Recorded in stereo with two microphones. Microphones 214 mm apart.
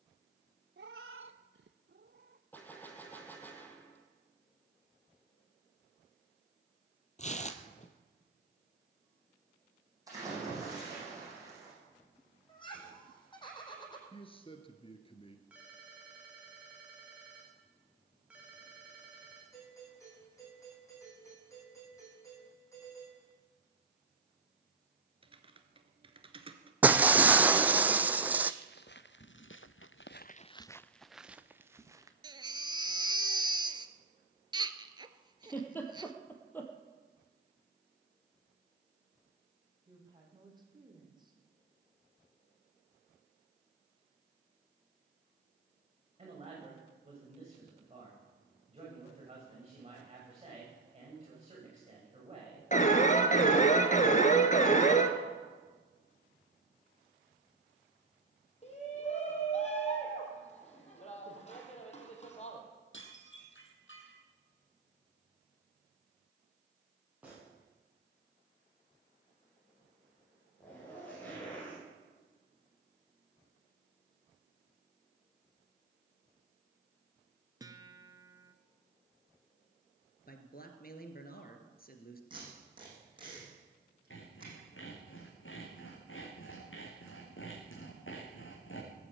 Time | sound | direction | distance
0.8 | a cat meowing | 65° right (ahead or behind) | 0.5 m
2.5 | a gunshot | 10° left (ahead or behind) | 2.5 m
7.2 | tearing paper | 35° left (ahead or behind) | 1.1 m
10.1 | a splash | 15° right (ahead or behind) | 7.5 m
12.5 | laughter | 25° left (ahead or behind) | 4.5 m
14.1 | a man speaking | 25° left (ahead or behind) | 1.5 m
15.5 | a ringtone | 5° right (ahead or behind) | 3.5 m
19.5 | a doorbell | 15° left (ahead or behind) | 7 m
25.2 | typing on a keyboard | 25° right (ahead or behind) | 1.3 m
26.8 | breaking glass | 10° right (ahead or behind) | 0.7 m
28.6 | footsteps | 55° left (ahead or behind) | 1.4 m
32.2 | a baby crying | 20° right (ahead or behind) | 0.8 m
35.4 | a giggle | 10° left (ahead or behind) | 2 m
39.9 | a woman speaking | 20° right (ahead or behind) | 5 m
46.2 | a man speaking | 25° right (ahead or behind) | 10 m
52.7 | an alarm | 40° left (ahead or behind) | 1.4 m
58.6 | a shout | 35° left (ahead or behind) | 4 m
62.9 | dishes clattering | 70° left (ahead or behind) | 2.5 m
67.2 | a gunshot | 5° right (ahead or behind) | 9 m
70.6 | a zipper | 10° left (ahead or behind) | 7.5 m
77.6 | a guitar | 20° right (ahead or behind) | 1.2 m
80.3 | a man speaking | 50° left (ahead or behind) | 2 m
82.3 | tape being pulled | 25° right (ahead or behind) | 7 m
84.1 | sawing | 80° left | 4 m